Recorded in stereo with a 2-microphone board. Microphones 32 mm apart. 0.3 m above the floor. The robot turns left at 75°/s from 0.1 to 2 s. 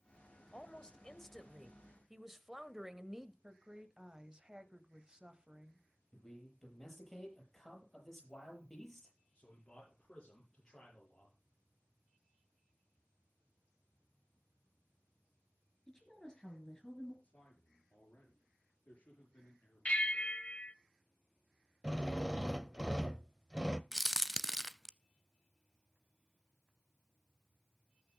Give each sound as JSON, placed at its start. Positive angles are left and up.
{"t": 0.5, "sound": "a woman speaking", "side_deg": 30, "distance_m": 1.1}
{"t": 3.4, "sound": "a woman speaking", "side_deg": -25, "distance_m": 1.4}
{"t": 6.1, "sound": "a man speaking", "side_deg": 15, "distance_m": 7.0}
{"t": 9.3, "sound": "a man speaking", "side_deg": 30, "distance_m": 8.5}
{"t": 15.9, "sound": "a woman speaking", "side_deg": 15, "distance_m": 4.0}
{"t": 17.2, "sound": "a man speaking", "side_deg": 55, "distance_m": 6.0}
{"t": 19.9, "sound": "a bell", "side_deg": 45, "distance_m": 0.7}
{"t": 21.8, "sound": "a drill", "side_deg": -25, "distance_m": 0.7}
{"t": 23.9, "sound": "a crack", "side_deg": -15, "distance_m": 0.5}